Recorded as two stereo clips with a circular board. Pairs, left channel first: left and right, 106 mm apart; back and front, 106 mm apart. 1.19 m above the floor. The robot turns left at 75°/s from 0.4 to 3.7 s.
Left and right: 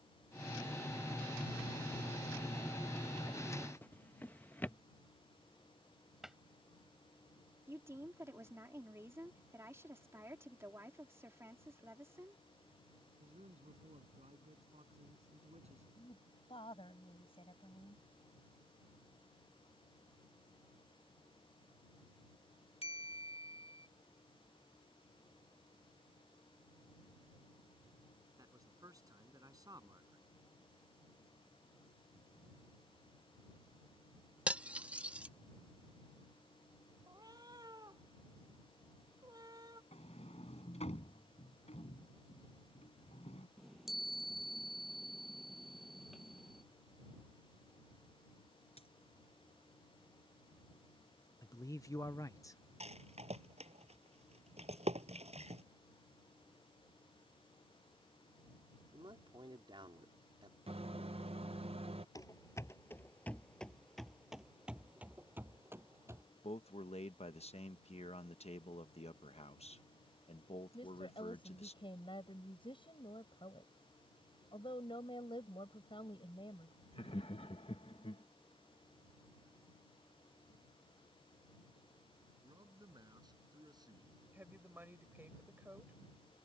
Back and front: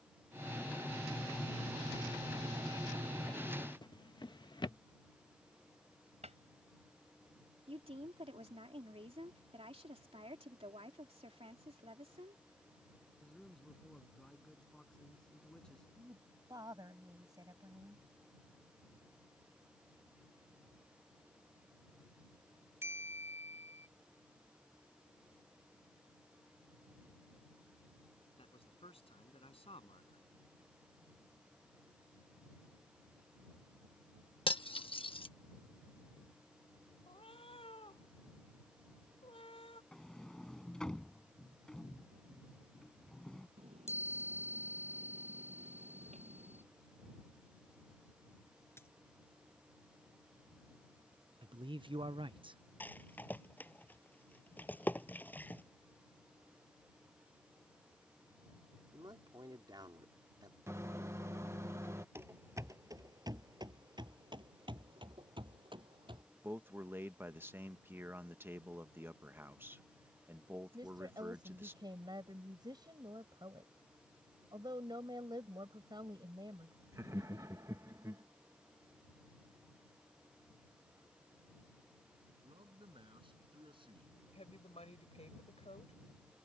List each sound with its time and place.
3.8 s a drawer: 155° left
6.2 s a cupboard door: 5° right
7.7 s a woman speaking: 25° right
13.2 s a man speaking: 95° right
16.0 s a woman speaking: 55° left
22.8 s a bell: 65° left
28.4 s a man speaking: 150° right
34.5 s cutlery clinking: 165° right
37.1 s a cat meowing: 145° right
39.9 s a sliding door: 95° left
43.6 s a chime: straight ahead
48.8 s a dropped coin: 115° left
51.4 s a man speaking: 35° left
52.8 s a rattle: 105° right
58.9 s a man speaking: 50° right
60.7 s a microwave: 65° right
62.1 s running footsteps: 55° left; by 66.2 s 30° right
66.4 s a man speaking: 70° left
70.7 s a woman speaking: 50° left
76.9 s laughter: 60° left
82.4 s a man speaking: 40° right
84.3 s a woman speaking: 160° right